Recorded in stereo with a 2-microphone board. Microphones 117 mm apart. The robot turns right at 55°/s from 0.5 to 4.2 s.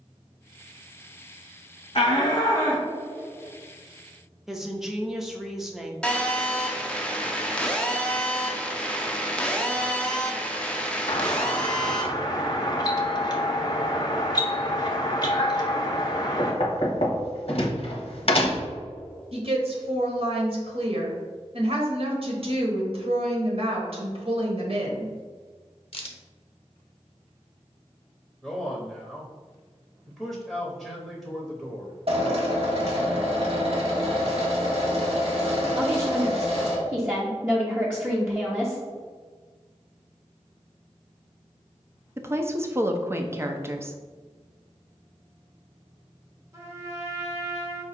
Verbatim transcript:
His ingenious reasoning he gets four lines clear and has enough to do with throwing them out and pulling them in. Go on now. He pushed Alf gently toward the door. I'll get you a nurse, he said, noting her extreme paleness. The place was full of quaint characters.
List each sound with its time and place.
1.9 s a shout: 125° left, 0.6 m; by 2.9 s 175° left, 0.6 m
4.5 s a woman speaking: centre (ahead or behind), 0.7 m
6.0 s a phone buzzing: 10° left (ahead or behind), 0.6 m
11.1 s a doorbell: 40° left (ahead or behind), 0.7 m
16.4 s knocking: 50° left (ahead or behind), 0.8 m
19.3 s a woman speaking: 60° right (ahead or behind), 1.2 m
25.9 s a crack: 55° left (ahead or behind), 0.8 m
28.4 s a man speaking: centre (ahead or behind), 0.9 m
32.1 s a drill: 60° right (ahead or behind), 1.2 m
35.8 s a woman speaking: 20° right (ahead or behind), 0.7 m
42.2 s a woman speaking: 20° right (ahead or behind), 0.5 m
46.5 s a trumpet: 30° right (ahead or behind), 1.2 m